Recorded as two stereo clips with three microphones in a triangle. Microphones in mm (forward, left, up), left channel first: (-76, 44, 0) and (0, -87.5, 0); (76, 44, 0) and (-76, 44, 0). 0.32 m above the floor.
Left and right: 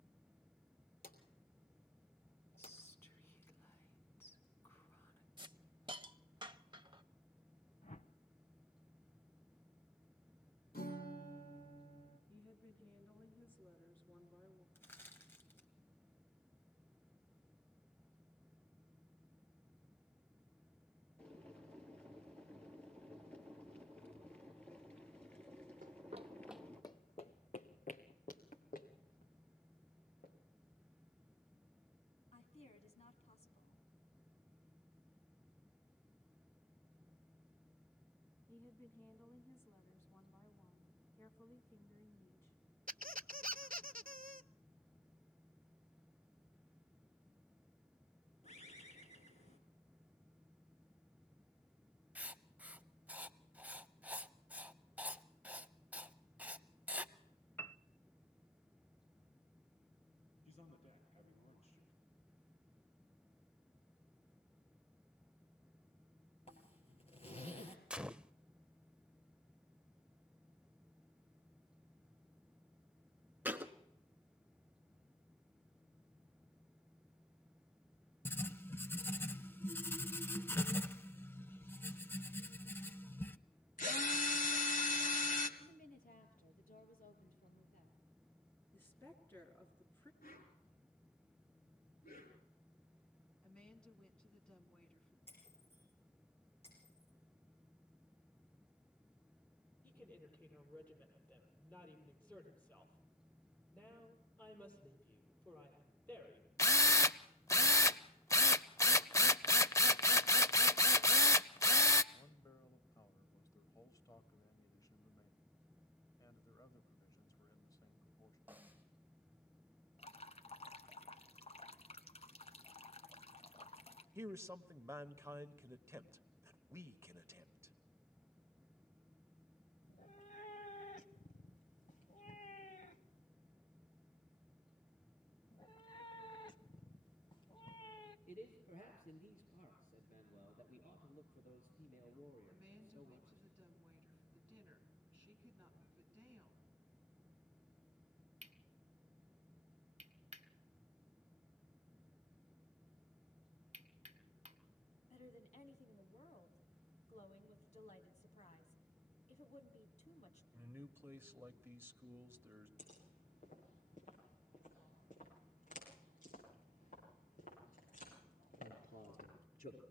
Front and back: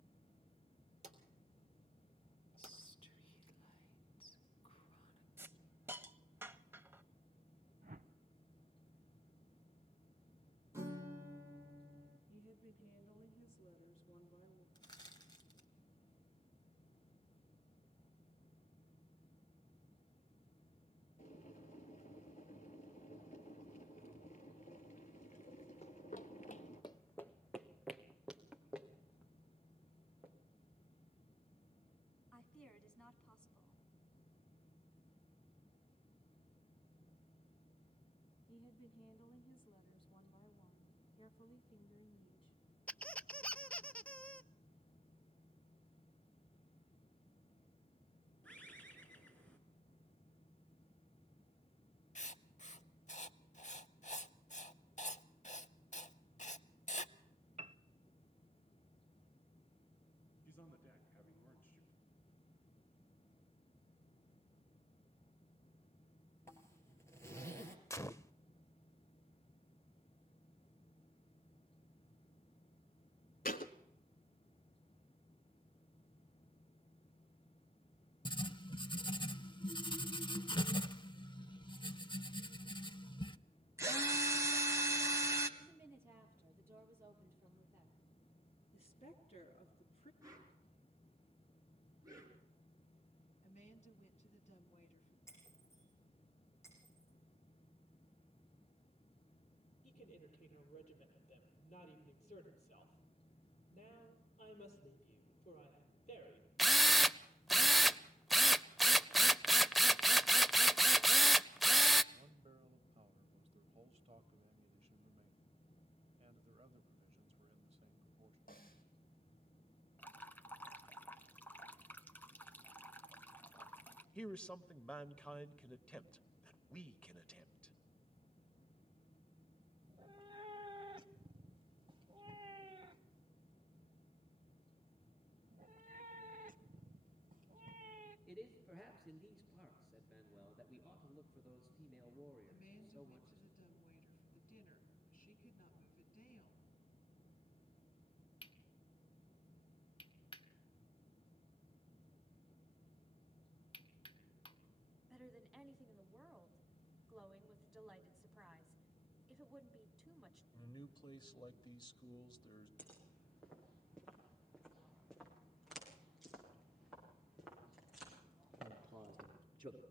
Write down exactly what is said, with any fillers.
Streetlights, chronic. He had been handling his letters one by one. I fear it is not possible. He had been handling his letters one by one, carefully fingering each. He's on the deck having orange juice. A minute after, the door was opened from within. The specter of the prickly. Amanda went to the dumbwaiter. He can entertain a regiment of them, not even exert himself. Now I must leave you, for I am very... One barrel of powder was their whole stock of ammunition remaining, and their other provisions were in the same proportion. Here is something mankind can attempt, that we can attempt. It is perhaps in these parts, said Manuel, that we ought to look for those female warriors. Amanda so went to the dumbwaiter for the dinner. She could not move it down. Better than anything in the world, glowing with delighted surprise. If it wouldn't be too much... In a new place like these schools, there's... Chook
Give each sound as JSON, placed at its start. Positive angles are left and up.
{"t": 1.0, "sound": "a drawer", "azimuth_deg": 140, "distance_m": 3.0}
{"t": 2.6, "sound": "whispering", "azimuth_deg": 50, "distance_m": 3.5}
{"t": 5.4, "sound": "a hiss", "azimuth_deg": -110, "distance_m": 0.7}
{"t": 7.8, "sound": "a whoosh", "azimuth_deg": 160, "distance_m": 0.8}
{"t": 10.7, "sound": "a guitar", "azimuth_deg": 105, "distance_m": 5.5}
{"t": 12.3, "sound": "a woman speaking", "azimuth_deg": 45, "distance_m": 4.5}
{"t": 14.8, "sound": "crushing", "azimuth_deg": 50, "distance_m": 2.0}
{"t": 21.2, "sound": "boiling", "azimuth_deg": 40, "distance_m": 3.0}
{"t": 25.8, "sound": "running footsteps", "azimuth_deg": -40, "distance_m": 1.0}
{"t": 32.3, "sound": "a woman speaking", "azimuth_deg": 80, "distance_m": 2.5}
{"t": 38.5, "sound": "a woman speaking", "azimuth_deg": 50, "distance_m": 2.5}
{"t": 42.9, "sound": "a squeak", "azimuth_deg": -80, "distance_m": 0.5}
{"t": 48.4, "sound": "a bird", "azimuth_deg": 80, "distance_m": 3.0}
{"t": 52.1, "sound": "writing", "azimuth_deg": 15, "distance_m": 0.7}
{"t": 57.6, "sound": "a piano", "azimuth_deg": -170, "distance_m": 0.5}
{"t": 60.5, "sound": "a man speaking", "azimuth_deg": 75, "distance_m": 5.5}
{"t": 66.5, "sound": "a zipper", "azimuth_deg": 70, "distance_m": 4.0}
{"t": 67.9, "sound": "a gunshot", "azimuth_deg": 10, "distance_m": 0.5}
{"t": 73.5, "sound": "a thud", "azimuth_deg": 15, "distance_m": 1.2}
{"t": 78.2, "sound": "writing", "azimuth_deg": 50, "distance_m": 0.6}
{"t": 83.8, "sound": "a drill", "azimuth_deg": 110, "distance_m": 1.9}
{"t": 85.6, "sound": "a woman speaking", "azimuth_deg": 105, "distance_m": 6.5}
{"t": 88.7, "sound": "a woman speaking", "azimuth_deg": 45, "distance_m": 5.0}
{"t": 90.2, "sound": "a whoosh", "azimuth_deg": 115, "distance_m": 6.0}
{"t": 93.4, "sound": "a woman speaking", "azimuth_deg": 35, "distance_m": 2.5}
{"t": 95.3, "sound": "breaking glass", "azimuth_deg": 70, "distance_m": 9.5}
{"t": 99.8, "sound": "a woman speaking", "azimuth_deg": 40, "distance_m": 8.0}
{"t": 106.6, "sound": "a drill", "azimuth_deg": 90, "distance_m": 0.7}
{"t": 112.1, "sound": "a man speaking", "azimuth_deg": 175, "distance_m": 1.3}
{"t": 118.5, "sound": "a snare drum", "azimuth_deg": 20, "distance_m": 2.5}
{"t": 120.0, "sound": "dripping", "azimuth_deg": 75, "distance_m": 1.3}
{"t": 124.2, "sound": "a man speaking", "azimuth_deg": -70, "distance_m": 0.9}
{"t": 129.8, "sound": "a cat meowing", "azimuth_deg": 130, "distance_m": 1.0}
{"t": 135.4, "sound": "a cat meowing", "azimuth_deg": 175, "distance_m": 0.8}
{"t": 138.3, "sound": "a man speaking", "azimuth_deg": 90, "distance_m": 5.0}
{"t": 142.5, "sound": "a woman speaking", "azimuth_deg": 20, "distance_m": 3.5}
{"t": 148.4, "sound": "cutlery clinking", "azimuth_deg": -40, "distance_m": 1.1}
{"t": 155.1, "sound": "a woman speaking", "azimuth_deg": 90, "distance_m": 3.0}
{"t": 160.5, "sound": "a man speaking", "azimuth_deg": -5, "distance_m": 1.5}
{"t": 162.8, "sound": "footsteps", "azimuth_deg": 80, "distance_m": 8.0}
{"t": 168.6, "sound": "a man speaking", "azimuth_deg": 120, "distance_m": 5.0}